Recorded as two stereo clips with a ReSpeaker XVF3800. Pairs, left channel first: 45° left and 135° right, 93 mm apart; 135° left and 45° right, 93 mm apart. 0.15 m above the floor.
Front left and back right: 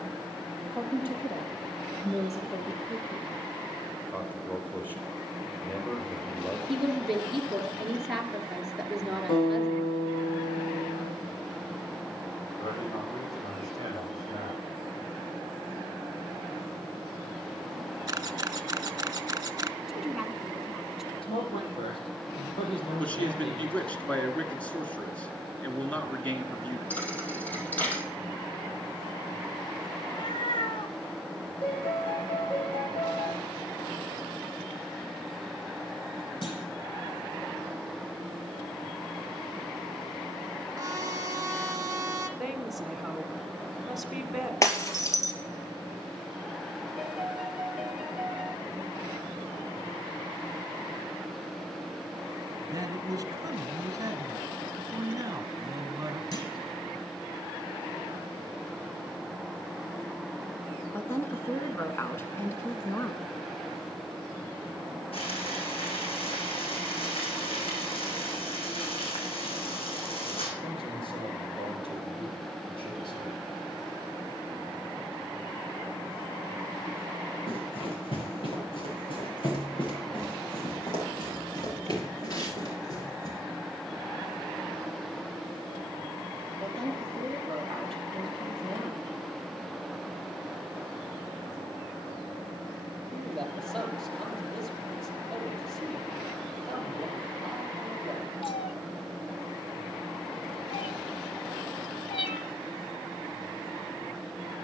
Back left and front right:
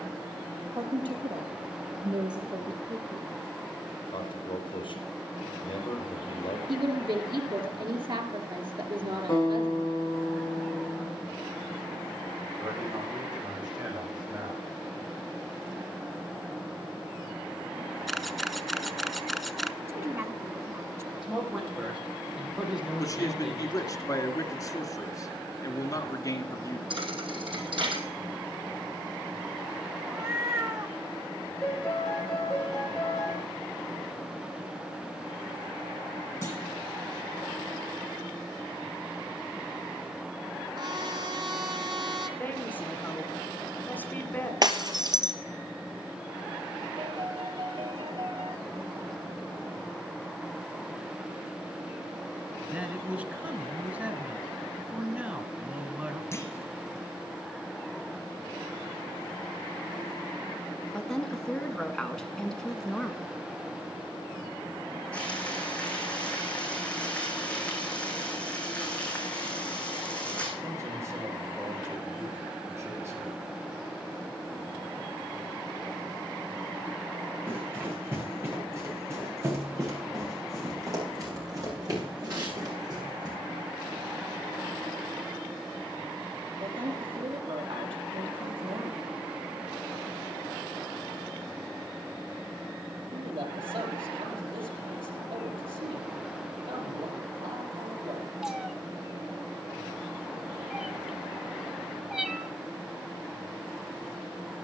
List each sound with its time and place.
0.7 s a woman speaking: 25° right, 4 m; by 3.5 s straight ahead, 4.5 m
4.1 s a man speaking: 115° left, 4.5 m
6.7 s a woman speaking: 50° right, 2.5 m
9.3 s a guitar: 65° left, 8 m
12.6 s a man speaking: straight ahead, 10 m
18.1 s a camera shutter: 135° right, 0.5 m
19.8 s a woman speaking: 55° right, 1.2 m
21.2 s a man speaking: 35° left, 5 m
23.0 s a man speaking: 115° left, 1.6 m
26.9 s a thud: 25° right, 2.5 m
30.0 s a cat meowing: 15° left, 1.5 m
31.6 s a piano: 50° left, 6 m
36.4 s a clunk: 70° left, 6 m
40.8 s a trumpet: 80° right, 2 m
42.4 s a woman speaking: 140° left, 1.6 m
44.6 s breaking glass: 10° right, 2.5 m
47.0 s a piano: 50° right, 2.5 m
52.7 s a man speaking: 110° right, 1.4 m
56.3 s a clunk: 75° left, 2.5 m
60.9 s a woman speaking: 55° left, 1.4 m
65.1 s frying: 55° left, 3.5 m
70.6 s a man speaking: 20° left, 6 m
77.5 s running footsteps: 25° left, 7 m; by 83.3 s straight ahead, 10 m
82.3 s tearing paper: straight ahead, 9 m
86.6 s a woman speaking: 35° right, 3.5 m
93.1 s a man speaking: 35° right, 5 m
98.4 s a cat meowing: 35° left, 0.9 m